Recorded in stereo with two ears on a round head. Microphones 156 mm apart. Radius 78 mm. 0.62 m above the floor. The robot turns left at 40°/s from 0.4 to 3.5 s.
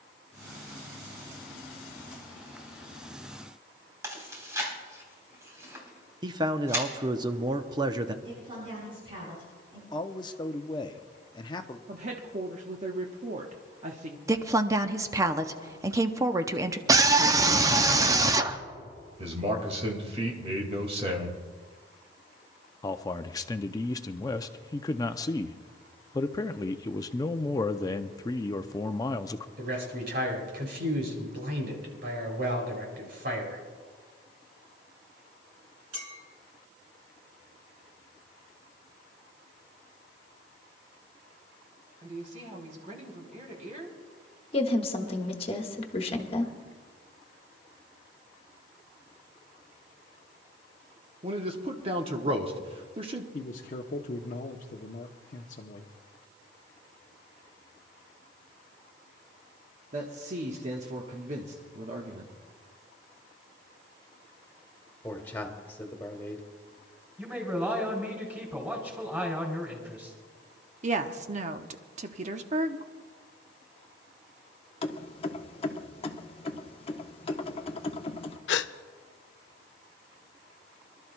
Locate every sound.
4.0 s chewing: 20° right (ahead or behind), 4 m
6.2 s a man speaking: 25° right (ahead or behind), 0.7 m
8.2 s a woman speaking: 30° right (ahead or behind), 7.5 m
9.9 s a man speaking: 25° left (ahead or behind), 0.7 m
11.9 s a woman speaking: 40° right (ahead or behind), 0.9 m
14.3 s a woman speaking: 20° right (ahead or behind), 0.6 m
16.9 s a scream: 20° right (ahead or behind), 0.6 m
19.2 s a man speaking: 35° right (ahead or behind), 2 m
22.8 s a man speaking: 20° left (ahead or behind), 0.5 m
29.6 s a man speaking: 60° right (ahead or behind), 4.5 m
35.9 s a clink: 80° right, 6 m
42.0 s a woman speaking: 45° right (ahead or behind), 3.5 m
44.5 s a woman speaking: 35° left (ahead or behind), 1.3 m
51.2 s a man speaking: 30° right (ahead or behind), 1.0 m
53.3 s a man speaking: 45° left (ahead or behind), 0.8 m
59.9 s a man speaking: 40° right (ahead or behind), 1.1 m
65.0 s a man speaking: 15° left (ahead or behind), 1.7 m
67.2 s a man speaking: 10° right (ahead or behind), 3.5 m
70.8 s a woman speaking: 40° right (ahead or behind), 0.9 m
74.8 s keys jangling: 35° left (ahead or behind), 0.7 m
78.5 s a gasp: 70° left (ahead or behind), 0.5 m